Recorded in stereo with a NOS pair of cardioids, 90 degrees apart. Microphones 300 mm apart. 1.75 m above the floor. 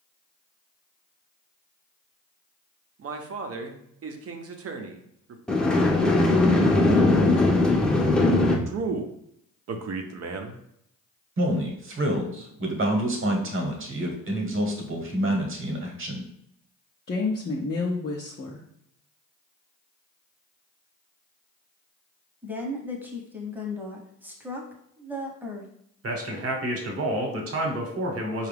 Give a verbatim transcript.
My father is King's attorney. True, agreed the man. Molly thrilled with the boundless vitality of inexhaustible humanity in action. James McNeill Whistler. Then the chieftain Gundor struck the earth. Best and happiest of all, the time before him was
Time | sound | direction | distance
3.0 | a man speaking | 45° right | 0.8 m
5.5 | a sliding door | 5° left | 0.8 m
8.7 | a man speaking | 55° right | 0.6 m
11.4 | a man speaking | 40° right | 1.2 m
17.1 | a woman speaking | 30° left | 0.7 m
22.4 | a woman speaking | 5° right | 1.0 m
26.0 | a man speaking | 45° right | 1.1 m